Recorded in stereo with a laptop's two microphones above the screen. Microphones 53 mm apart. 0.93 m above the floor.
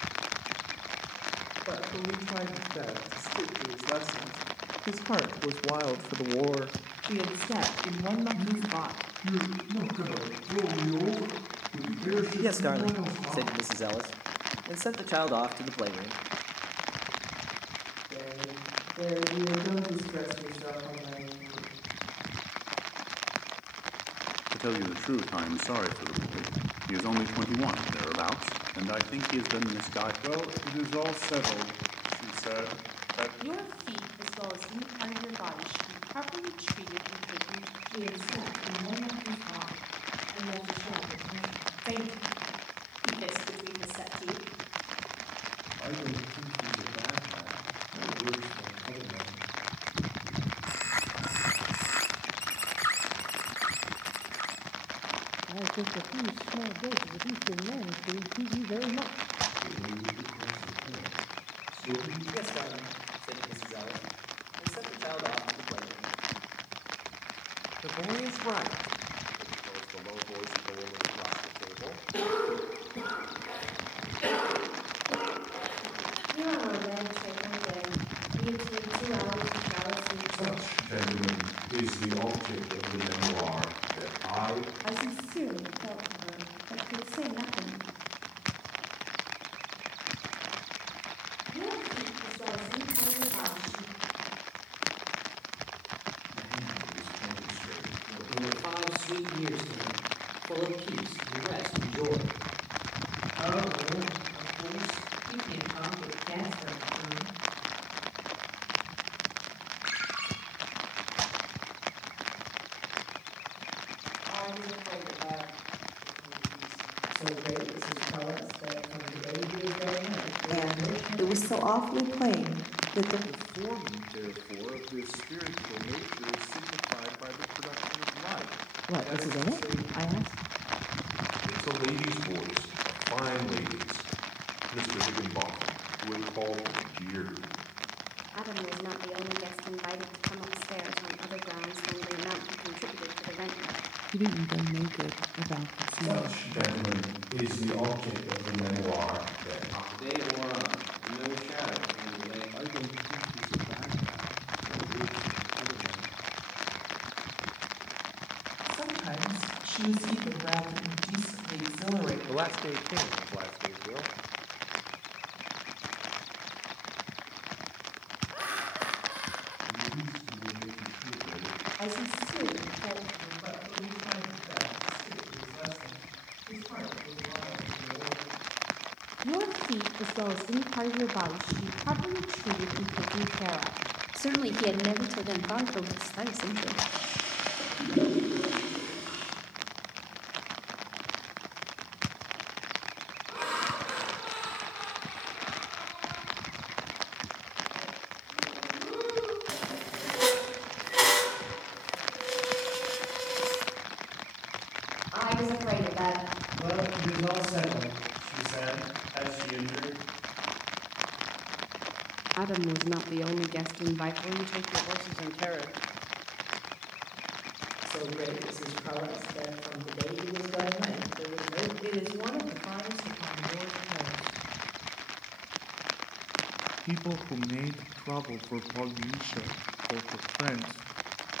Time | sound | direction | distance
1.7 | a woman speaking | 60° left (ahead or behind) | 3 m
7.0 | a woman speaking | 30° right (ahead or behind) | 1.5 m
8.3 | a man speaking | 60° right (ahead or behind) | 7 m
12.4 | a man speaking | 60° right (ahead or behind) | 1.0 m
18.1 | a woman speaking | 50° right (ahead or behind) | 6.5 m
24.5 | a man speaking | 50° left (ahead or behind) | 1.1 m
30.2 | a man speaking | 55° left (ahead or behind) | 1.2 m
33.4 | a woman speaking | 20° right (ahead or behind) | 1.3 m
37.8 | a woman speaking | 30° right (ahead or behind) | 7 m
41.8 | a woman speaking | 40° right (ahead or behind) | 2.5 m
45.8 | a man speaking | 50° right (ahead or behind) | 2.5 m
50.6 | a bird | 60° left (ahead or behind) | 0.7 m
55.5 | a man speaking | 15° left (ahead or behind) | 0.8 m
59.6 | a man speaking | 40° right (ahead or behind) | 9.5 m
62.3 | a man speaking | 45° left (ahead or behind) | 4.5 m
67.8 | a man speaking | 50° left (ahead or behind) | 1.5 m
72.1 | a cough | 30° left (ahead or behind) | 1.4 m
76.3 | a woman speaking | 35° right (ahead or behind) | 3.5 m
80.3 | a man speaking | 65° right (ahead or behind) | 5 m
84.8 | a woman speaking | 15° right (ahead or behind) | 1.9 m
91.5 | a woman speaking | 15° left (ahead or behind) | 3 m
92.9 | a dropped coin | 30° right (ahead or behind) | 1.0 m
96.3 | a man speaking | 85° right | 7 m
98.3 | a man speaking | 25° right (ahead or behind) | 3 m
103.3 | a woman speaking | 80° right | 7.5 m
109.8 | a ringtone | 40° right (ahead or behind) | 6 m
114.2 | a woman speaking | 5° right (ahead or behind) | 4 m
117.1 | a man speaking | 20° right (ahead or behind) | 4.5 m
120.5 | a woman speaking | 85° left | 1.7 m
123.3 | a man speaking | 45° right (ahead or behind) | 1.5 m
128.9 | a woman speaking | 50° left (ahead or behind) | 0.7 m
131.5 | a man speaking | 45° left (ahead or behind) | 3.5 m
138.3 | a woman speaking | 45° right (ahead or behind) | 1.3 m
144.1 | a woman speaking | 25° right (ahead or behind) | 0.6 m
146.0 | a man speaking | 75° right (ahead or behind) | 5.5 m
149.9 | a man speaking | 10° left (ahead or behind) | 3 m
152.5 | a man speaking | 65° right (ahead or behind) | 1.9 m
158.7 | a woman speaking | 25° right (ahead or behind) | 4.5 m
162.3 | a man speaking | 45° right (ahead or behind) | 1.1 m
168.3 | laughter | 35° right (ahead or behind) | 2 m
169.7 | a man speaking | 85° right | 7.5 m
171.8 | a woman speaking | 55° left (ahead or behind) | 3.5 m
173.4 | a woman speaking | 10° right (ahead or behind) | 9.5 m
179.2 | a woman speaking | 45° right (ahead or behind) | 0.8 m
184.2 | a woman speaking | 10° left (ahead or behind) | 1.8 m
186.9 | a toilet flushing | 25° left (ahead or behind) | 4.5 m
193.3 | laughter | 15° right (ahead or behind) | 10 m
199.5 | a squeak | 5° right (ahead or behind) | 3 m
205.1 | a woman speaking | 80° right | 5.5 m
206.6 | a man speaking | 65° right (ahead or behind) | 8 m
212.4 | a woman speaking | 10° right (ahead or behind) | 0.7 m
214.2 | a man speaking | 15° left (ahead or behind) | 1.4 m
217.8 | a man speaking | 15° left (ahead or behind) | 3 m
221.8 | a woman speaking | 30° right (ahead or behind) | 4 m
226.9 | a man speaking | 25° left (ahead or behind) | 0.9 m